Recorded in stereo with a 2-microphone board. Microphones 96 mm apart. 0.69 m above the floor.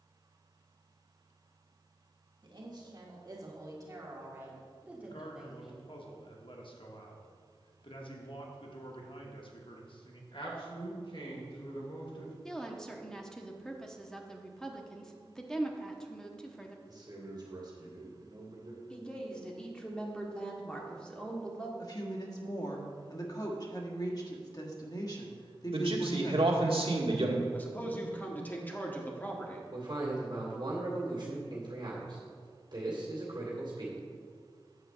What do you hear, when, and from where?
2.4 s a woman speaking: 55° right (ahead or behind), 2 m; by 5.9 s centre (ahead or behind), 2 m
5.0 s a man speaking: 65° left (ahead or behind), 1.1 m
10.3 s a man speaking: 65° left (ahead or behind), 2.5 m
12.4 s a woman speaking: 5° left (ahead or behind), 0.8 m
16.9 s a man speaking: 45° right (ahead or behind), 2 m
18.9 s a woman speaking: 10° left (ahead or behind), 1.2 m
21.8 s a woman speaking: 40° left (ahead or behind), 1.4 m
25.7 s a man speaking: 70° right (ahead or behind), 1.4 m
27.5 s a man speaking: 20° left (ahead or behind), 1.2 m
29.7 s a man speaking: 50° right (ahead or behind), 2.0 m